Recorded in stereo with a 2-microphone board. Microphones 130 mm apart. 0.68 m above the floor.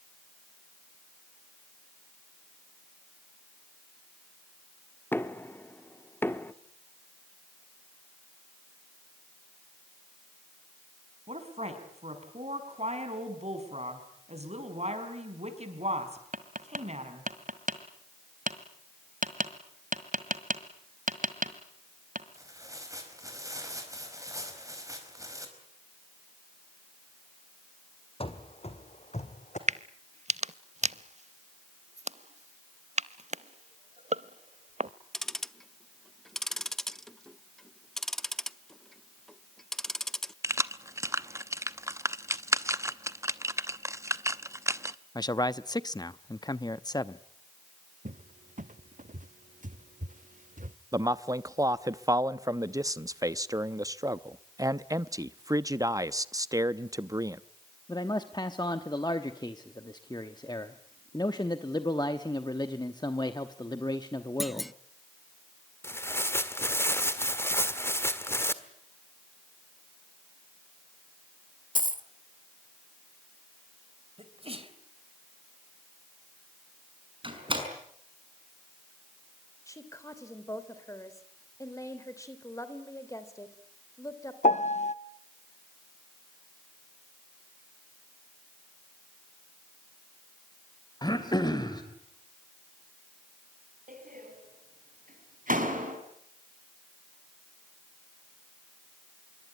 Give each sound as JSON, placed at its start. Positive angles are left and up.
{"t": 5.1, "sound": "knocking", "side_deg": 15, "distance_m": 1.1}
{"t": 11.3, "sound": "a woman speaking", "side_deg": -55, "distance_m": 5.0}
{"t": 16.3, "sound": "tapping", "side_deg": -80, "distance_m": 1.8}
{"t": 22.3, "sound": "tearing paper", "side_deg": -25, "distance_m": 5.0}
{"t": 28.2, "sound": "running footsteps", "side_deg": 45, "distance_m": 2.0}
{"t": 29.7, "sound": "a crack", "side_deg": -55, "distance_m": 0.6}
{"t": 35.1, "sound": "ticking", "side_deg": 5, "distance_m": 0.6}
{"t": 40.4, "sound": "keys jangling", "side_deg": -20, "distance_m": 0.7}
{"t": 45.1, "sound": "a man speaking", "side_deg": 30, "distance_m": 0.6}
{"t": 48.0, "sound": "a cupboard door", "side_deg": -70, "distance_m": 0.7}
{"t": 50.9, "sound": "a man speaking", "side_deg": -25, "distance_m": 0.6}
{"t": 57.9, "sound": "a man speaking", "side_deg": 30, "distance_m": 1.0}
{"t": 64.4, "sound": "a clunk", "side_deg": 0, "distance_m": 0.5}
{"t": 65.8, "sound": "tearing paper", "side_deg": 20, "distance_m": 1.5}
{"t": 71.8, "sound": "a dropped coin", "side_deg": 75, "distance_m": 1.2}
{"t": 74.2, "sound": "a sneeze", "side_deg": -45, "distance_m": 3.5}
{"t": 77.2, "sound": "a door slam", "side_deg": -40, "distance_m": 5.5}
{"t": 79.7, "sound": "a woman speaking", "side_deg": 25, "distance_m": 3.0}
{"t": 84.4, "sound": "a piano", "side_deg": 60, "distance_m": 0.7}
{"t": 91.0, "sound": "throat clearing", "side_deg": 30, "distance_m": 3.0}
{"t": 93.9, "sound": "a door slam", "side_deg": -80, "distance_m": 5.0}